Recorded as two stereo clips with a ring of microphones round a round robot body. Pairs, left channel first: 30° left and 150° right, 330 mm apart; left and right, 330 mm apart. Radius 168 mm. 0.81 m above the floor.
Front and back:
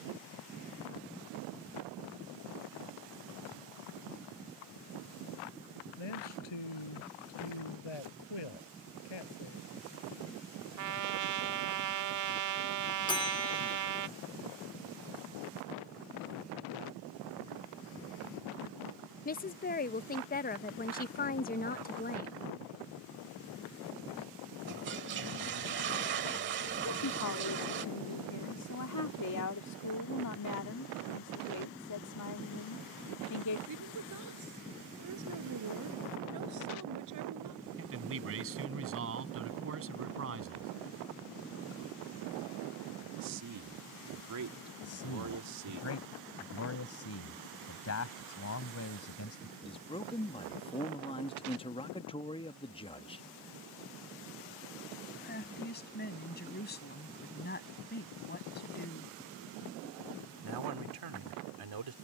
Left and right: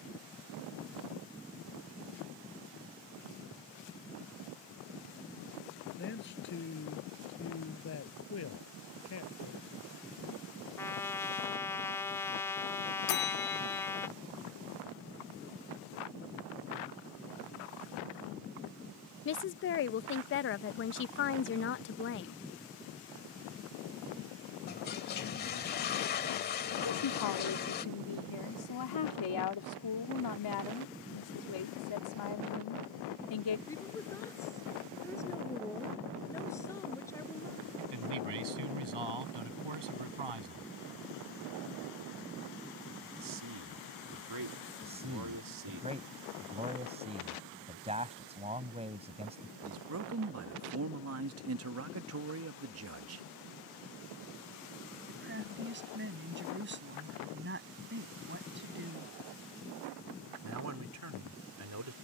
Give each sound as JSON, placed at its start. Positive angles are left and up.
{"t": 6.0, "sound": "a man speaking", "azimuth_deg": 30}
{"t": 10.8, "sound": "a trumpet", "azimuth_deg": 175}
{"t": 13.1, "sound": "a bell", "azimuth_deg": 105}
{"t": 19.2, "sound": "a woman speaking", "azimuth_deg": 75}
{"t": 24.7, "sound": "a toilet flushing", "azimuth_deg": 150}
{"t": 26.9, "sound": "a woman speaking", "azimuth_deg": 70}
{"t": 33.7, "sound": "a woman speaking", "azimuth_deg": 170}
{"t": 37.8, "sound": "a man speaking", "azimuth_deg": -95}
{"t": 43.2, "sound": "a man speaking", "azimuth_deg": -115}
{"t": 44.8, "sound": "a man speaking", "azimuth_deg": -15}
{"t": 49.6, "sound": "a man speaking", "azimuth_deg": -45}
{"t": 55.1, "sound": "a woman speaking", "azimuth_deg": -30}
{"t": 60.4, "sound": "a man speaking", "azimuth_deg": -130}